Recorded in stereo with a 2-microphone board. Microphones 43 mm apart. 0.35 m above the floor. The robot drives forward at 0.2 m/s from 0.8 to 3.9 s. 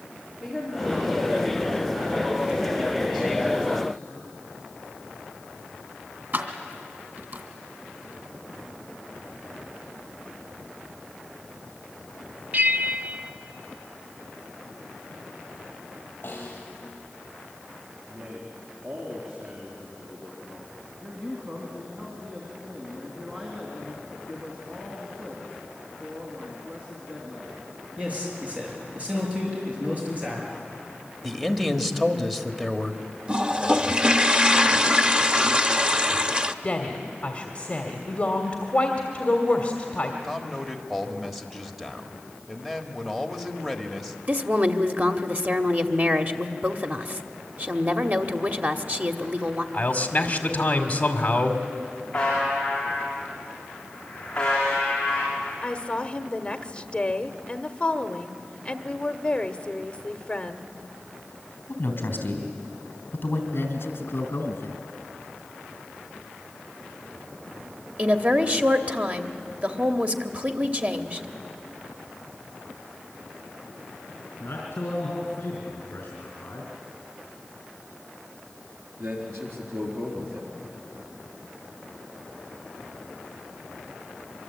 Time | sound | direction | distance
0.4 | a woman speaking | 5° right (ahead or behind) | 7 m
6.3 | keys jangling | 55° right (ahead or behind) | 2 m
12.5 | a bell | 40° right (ahead or behind) | 0.7 m
16.2 | a snare drum | 45° left (ahead or behind) | 5 m
18.1 | a man speaking | 65° right (ahead or behind) | 5 m
21.0 | a man speaking | 25° right (ahead or behind) | 3.5 m
28.0 | a man speaking | 35° right (ahead or behind) | 7 m
31.2 | a man speaking | centre (ahead or behind) | 1.3 m
33.3 | a toilet flushing | 25° right (ahead or behind) | 0.6 m
36.6 | a woman speaking | 30° left (ahead or behind) | 1.6 m
40.2 | a man speaking | 5° right (ahead or behind) | 1.5 m
44.3 | a woman speaking | 40° right (ahead or behind) | 1.1 m
49.7 | a man speaking | 35° left (ahead or behind) | 1.9 m
52.1 | a buzzer | 20° left (ahead or behind) | 6.5 m
55.6 | a woman speaking | 25° left (ahead or behind) | 1.0 m
61.7 | a man speaking | 50° left (ahead or behind) | 3.5 m
63.5 | a man speaking | 60° left (ahead or behind) | 2.5 m
68.0 | a woman speaking | 35° right (ahead or behind) | 1.2 m
74.4 | a man speaking | 60° left (ahead or behind) | 4.5 m
79.0 | a man speaking | 65° right (ahead or behind) | 4 m